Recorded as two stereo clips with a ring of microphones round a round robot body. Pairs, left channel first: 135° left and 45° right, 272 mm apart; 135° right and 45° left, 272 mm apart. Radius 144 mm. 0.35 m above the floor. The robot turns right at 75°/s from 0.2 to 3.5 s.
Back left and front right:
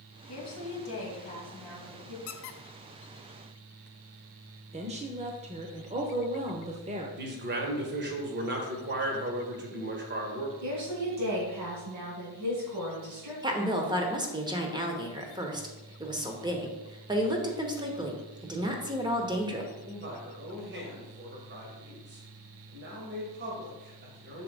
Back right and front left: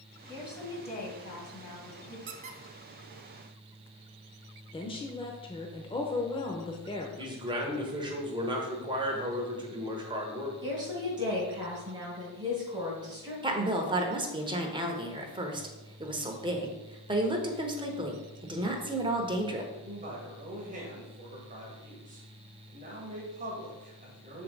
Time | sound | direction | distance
0.3 | a woman speaking | 115° left | 2 m
2.3 | a squeak | 95° left | 0.6 m
4.7 | a woman speaking | 85° right | 0.9 m
7.2 | a man speaking | 20° right | 1.5 m
10.6 | a woman speaking | 30° right | 3.5 m
13.4 | a woman speaking | 5° left | 1.1 m
19.7 | a man speaking | 10° right | 1.8 m